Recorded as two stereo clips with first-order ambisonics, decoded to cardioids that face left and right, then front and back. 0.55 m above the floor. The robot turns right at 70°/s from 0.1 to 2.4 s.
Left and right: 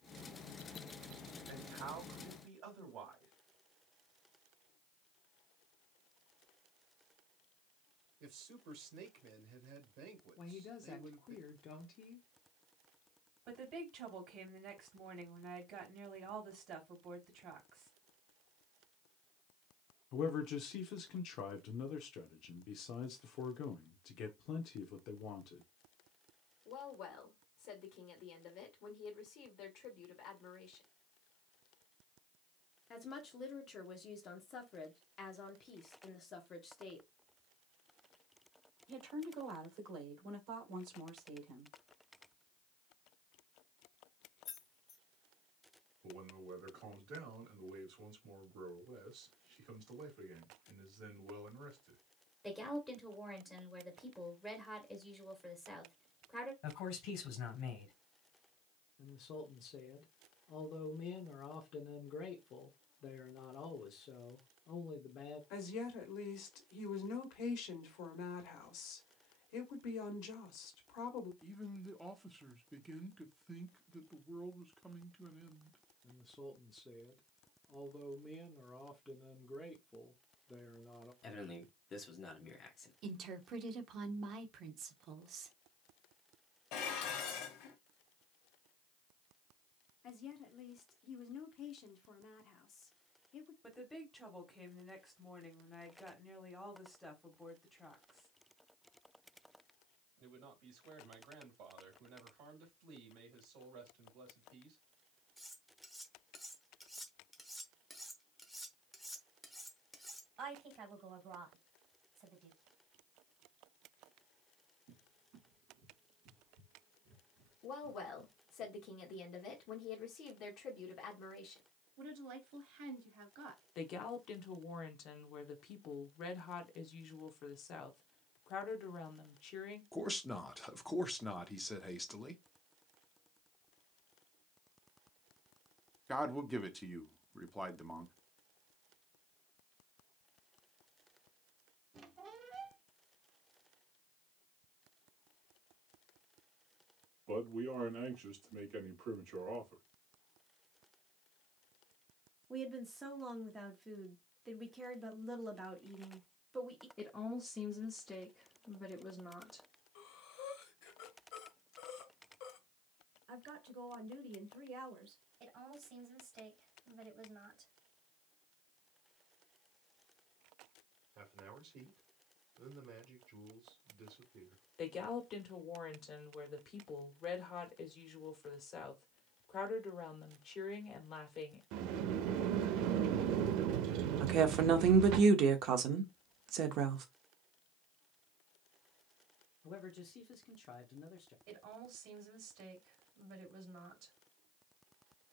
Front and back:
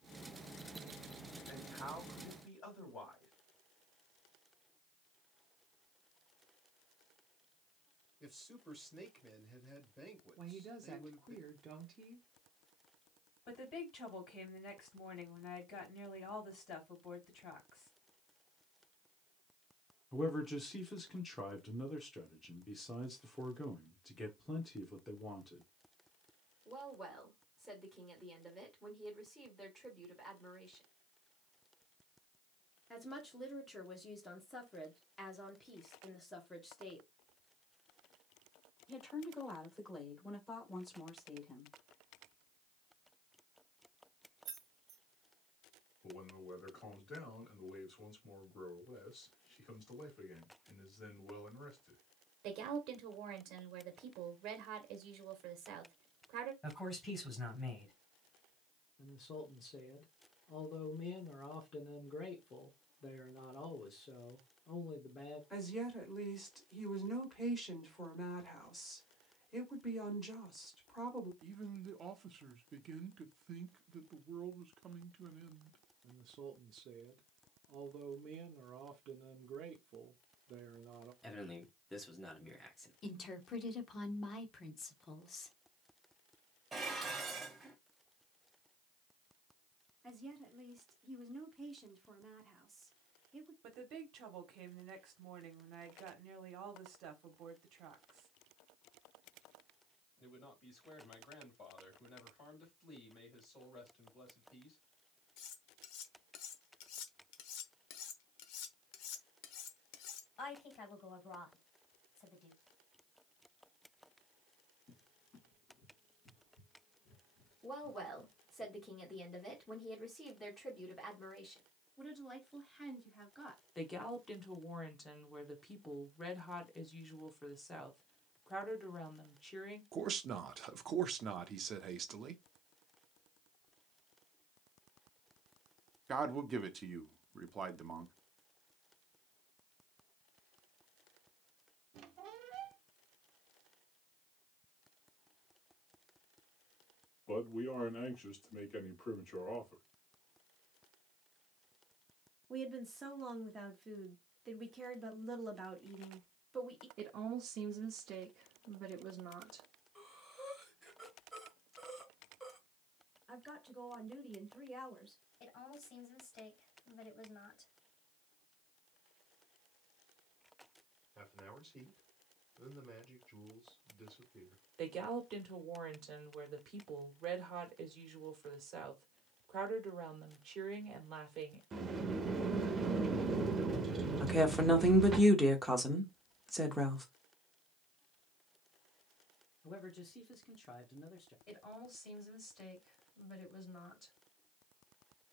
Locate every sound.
1.5 s a man speaking: 110° right, 3 m; by 3.3 s 45° right, 3 m
8.2 s a man speaking: 90° right, 2 m
10.4 s a woman speaking: 120° left, 0.8 m
13.5 s a woman speaking: 45° right, 3 m
20.1 s a man speaking: 75° left, 1.0 m
26.6 s a woman speaking: 85° left, 2.0 m
32.9 s a woman speaking: 70° left, 1.3 m
38.9 s a woman speaking: 80° right, 2.5 m
44.5 s keys jangling: 135° left, 1.3 m
46.0 s a man speaking: 60° right, 3 m
52.4 s a woman speaking: 175° left, 1.3 m
56.6 s a man speaking: 75° left, 2 m
59.0 s a man speaking: 55° left, 1.0 m
65.5 s a woman speaking: 80° left, 1.9 m
71.4 s a man speaking: 170° right, 0.7 m
76.0 s a man speaking: 170° left, 0.8 m
81.2 s a man speaking: 70° left, 1.1 m
83.0 s a woman speaking: 55° right, 1.0 m
86.7 s dishes clattering: 100° left, 1.4 m
90.0 s a woman speaking: 100° left, 1.0 m
93.6 s a woman speaking: 175° left, 1.5 m
100.2 s a man speaking: 55° right, 3 m
105.4 s cutlery clinking: straight ahead, 0.8 m
110.4 s a woman speaking: 40° right, 3 m
114.9 s a cupboard door: 60° right, 2 m
117.6 s a woman speaking: 75° left, 1.6 m
122.0 s a woman speaking: 90° right, 3 m
123.8 s a woman speaking: 75° left, 1.1 m
129.9 s a man speaking: 170° left, 0.7 m
136.1 s a man speaking: 175° right, 0.7 m
141.9 s a squeak: 150° right, 0.7 m
147.3 s a man speaking: 55° right, 2.5 m
152.5 s a woman speaking: 145° right, 1.2 m
157.0 s a woman speaking: 165° left, 1.0 m
159.9 s breathing: 90° left, 1.6 m
163.3 s a woman speaking: 90° right, 2.5 m
165.4 s a woman speaking: 40° right, 3 m
171.2 s a man speaking: 95° right, 1.8 m
174.8 s a woman speaking: 140° left, 1.9 m
181.7 s a sliding door: 110° right, 0.6 m
184.2 s a woman speaking: 90° right, 1.1 m
189.6 s a man speaking: 60° left, 1.1 m
191.5 s a woman speaking: 65° right, 3 m